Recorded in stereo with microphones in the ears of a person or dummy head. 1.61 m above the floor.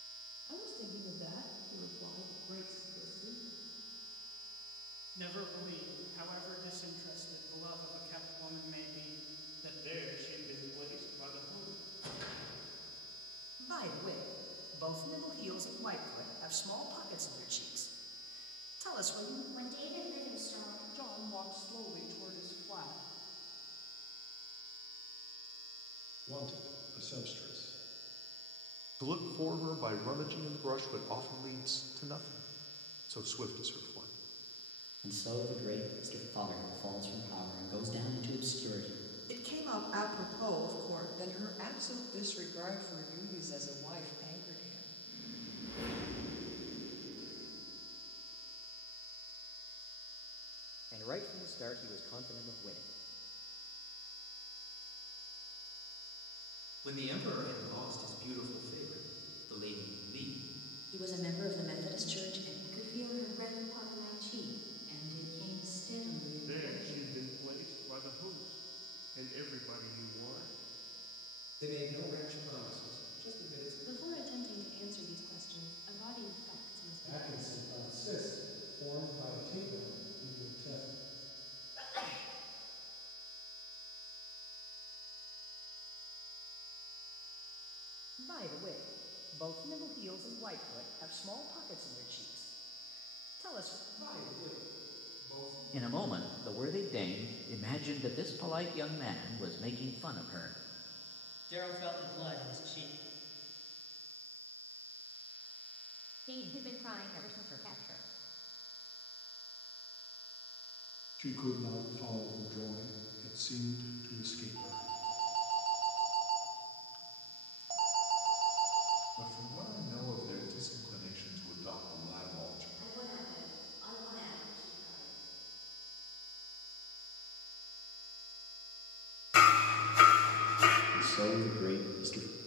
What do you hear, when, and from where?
0.5 s a woman speaking: 25° right (ahead or behind), 1.3 m; by 3.5 s 30° right (ahead or behind), 2 m
5.2 s a man speaking: 55° right (ahead or behind), 1.4 m
9.8 s a man speaking: 30° right (ahead or behind), 2 m
12.0 s a whoosh: 55° right (ahead or behind), 2.5 m
13.6 s a man speaking: 75° right (ahead or behind), 1.2 m
19.5 s a woman speaking: 65° right (ahead or behind), 3.5 m
20.9 s a woman speaking: 20° left (ahead or behind), 1.4 m
26.3 s a man speaking: 5° left (ahead or behind), 3.5 m
29.0 s a man speaking: 20° right (ahead or behind), 0.8 m
35.0 s a man speaking: 35° right (ahead or behind), 1.3 m
39.3 s a woman speaking: 65° right (ahead or behind), 1.2 m
41.2 s a woman speaking: 15° right (ahead or behind), 1.4 m
45.0 s a whoosh: 20° right (ahead or behind), 3 m
50.9 s a man speaking: 15° left (ahead or behind), 0.5 m
56.8 s a man speaking: 75° right (ahead or behind), 2 m
60.9 s a woman speaking: centre (ahead or behind), 4 m
62.6 s a woman speaking: 40° right (ahead or behind), 4.5 m
66.5 s a man speaking: 70° right (ahead or behind), 0.6 m
71.6 s a man speaking: 85° right, 4.5 m
73.8 s a woman speaking: 45° left (ahead or behind), 1.3 m
77.0 s a man speaking: 85° right, 4 m
81.8 s a sneeze: 15° left (ahead or behind), 3.5 m
88.2 s a man speaking: 10° right (ahead or behind), 0.6 m
93.9 s a man speaking: 50° right (ahead or behind), 4.5 m
95.7 s a man speaking: 5° left (ahead or behind), 0.5 m
101.5 s a man speaking: 15° left (ahead or behind), 3 m
106.3 s a woman speaking: centre (ahead or behind), 0.6 m
111.2 s a man speaking: 25° left (ahead or behind), 2.5 m
114.6 s a phone ringing: 35° right (ahead or behind), 0.6 m
119.2 s a man speaking: 20° right (ahead or behind), 3 m
122.8 s a woman speaking: 70° right (ahead or behind), 4.5 m
129.3 s hammering: 80° left, 1.1 m
130.9 s a man speaking: 15° right (ahead or behind), 1.4 m